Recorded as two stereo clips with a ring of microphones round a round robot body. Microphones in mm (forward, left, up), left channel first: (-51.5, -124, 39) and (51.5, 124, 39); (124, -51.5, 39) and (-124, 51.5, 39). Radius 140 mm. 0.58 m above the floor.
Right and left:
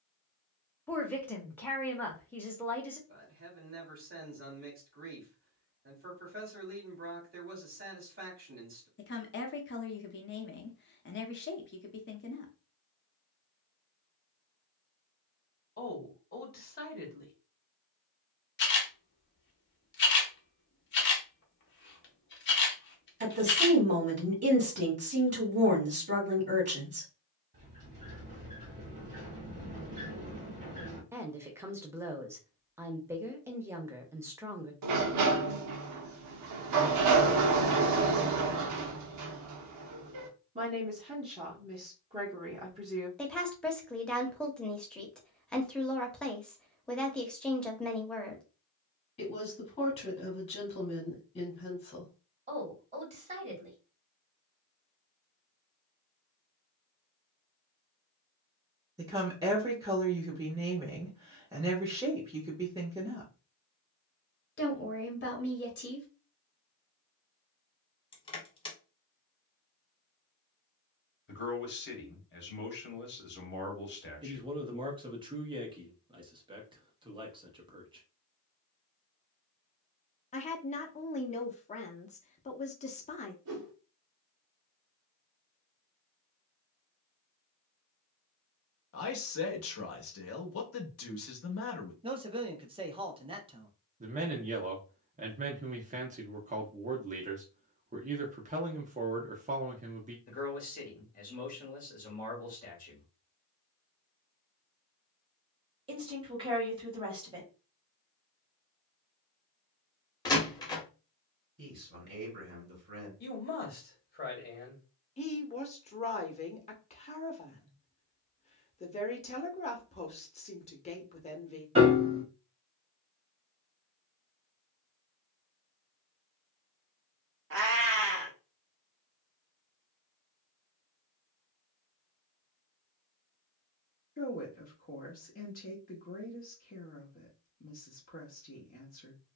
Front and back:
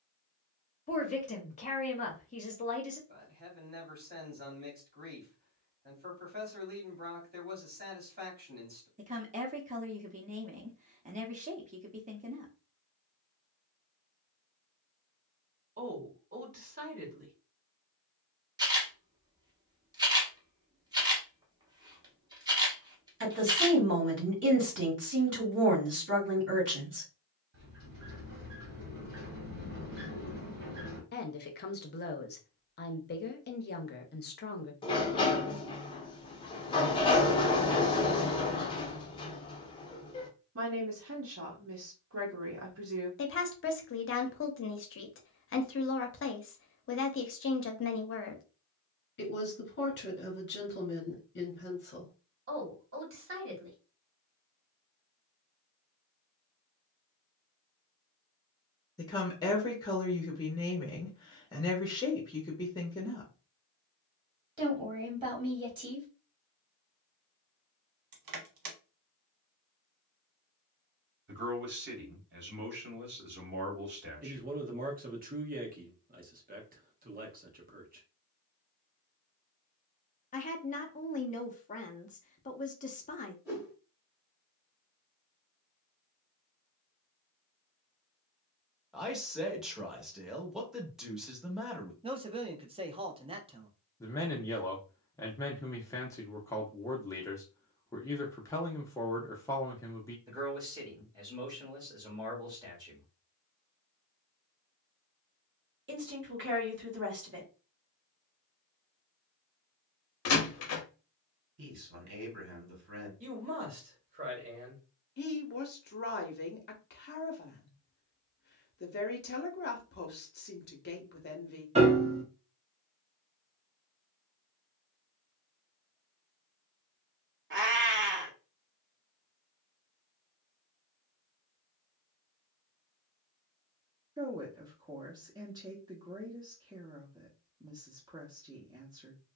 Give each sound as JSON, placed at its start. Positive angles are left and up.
{"t": 0.9, "sound": "a woman speaking", "azimuth_deg": -40, "distance_m": 1.0}
{"t": 3.1, "sound": "a man speaking", "azimuth_deg": 115, "distance_m": 1.6}
{"t": 9.0, "sound": "a woman speaking", "azimuth_deg": -145, "distance_m": 0.8}
{"t": 15.8, "sound": "a woman speaking", "azimuth_deg": -155, "distance_m": 1.4}
{"t": 18.6, "sound": "a camera shutter", "azimuth_deg": -135, "distance_m": 0.9}
{"t": 23.2, "sound": "a woman speaking", "azimuth_deg": 125, "distance_m": 1.7}
{"t": 27.5, "sound": "a sliding door", "azimuth_deg": 125, "distance_m": 1.6}
{"t": 31.1, "sound": "a woman speaking", "azimuth_deg": -5, "distance_m": 0.7}
{"t": 34.8, "sound": "a sliding door", "azimuth_deg": 50, "distance_m": 0.6}
{"t": 40.5, "sound": "a woman speaking", "azimuth_deg": 130, "distance_m": 1.1}
{"t": 43.2, "sound": "a woman speaking", "azimuth_deg": -25, "distance_m": 0.8}
{"t": 49.2, "sound": "a woman speaking", "azimuth_deg": -50, "distance_m": 1.3}
{"t": 52.5, "sound": "a woman speaking", "azimuth_deg": 130, "distance_m": 1.6}
{"t": 59.0, "sound": "a woman speaking", "azimuth_deg": 20, "distance_m": 0.9}
{"t": 64.6, "sound": "a woman speaking", "azimuth_deg": -140, "distance_m": 1.5}
{"t": 68.1, "sound": "crushing", "azimuth_deg": 175, "distance_m": 0.9}
{"t": 71.3, "sound": "a man speaking", "azimuth_deg": -155, "distance_m": 1.2}
{"t": 74.2, "sound": "a man speaking", "azimuth_deg": 130, "distance_m": 0.9}
{"t": 80.3, "sound": "a woman speaking", "azimuth_deg": -65, "distance_m": 0.7}
{"t": 83.5, "sound": "a whoosh", "azimuth_deg": 75, "distance_m": 1.2}
{"t": 88.9, "sound": "a man speaking", "azimuth_deg": -115, "distance_m": 0.9}
{"t": 92.0, "sound": "a man speaking", "azimuth_deg": 115, "distance_m": 0.6}
{"t": 94.0, "sound": "a man speaking", "azimuth_deg": 45, "distance_m": 0.6}
{"t": 100.3, "sound": "a man speaking", "azimuth_deg": -140, "distance_m": 1.4}
{"t": 105.9, "sound": "a woman speaking", "azimuth_deg": 130, "distance_m": 1.6}
{"t": 110.2, "sound": "a door slam", "azimuth_deg": -40, "distance_m": 0.8}
{"t": 111.6, "sound": "a man speaking", "azimuth_deg": 120, "distance_m": 1.6}
{"t": 113.2, "sound": "a man speaking", "azimuth_deg": -150, "distance_m": 1.3}
{"t": 115.2, "sound": "a woman speaking", "azimuth_deg": -55, "distance_m": 0.9}
{"t": 121.8, "sound": "a piano", "azimuth_deg": 115, "distance_m": 1.0}
{"t": 127.5, "sound": "a cat meowing", "azimuth_deg": 110, "distance_m": 1.0}
{"t": 134.2, "sound": "a woman speaking", "azimuth_deg": -135, "distance_m": 0.9}